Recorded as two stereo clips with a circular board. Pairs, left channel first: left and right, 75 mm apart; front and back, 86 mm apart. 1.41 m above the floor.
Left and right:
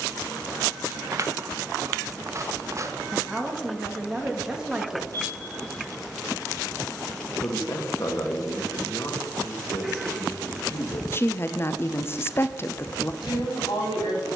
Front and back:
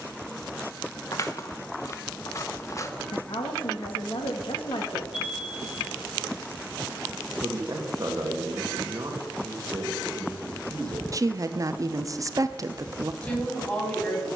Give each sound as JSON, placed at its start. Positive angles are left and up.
{"t": 1.1, "sound": "scissors", "azimuth_deg": -50, "distance_m": 0.7}
{"t": 3.1, "sound": "a woman speaking", "azimuth_deg": -10, "distance_m": 1.7}
{"t": 5.1, "sound": "a chime", "azimuth_deg": 30, "distance_m": 5.5}
{"t": 7.4, "sound": "a man speaking", "azimuth_deg": 130, "distance_m": 1.8}
{"t": 11.1, "sound": "a woman speaking", "azimuth_deg": 140, "distance_m": 0.6}
{"t": 13.2, "sound": "a woman speaking", "azimuth_deg": 70, "distance_m": 4.5}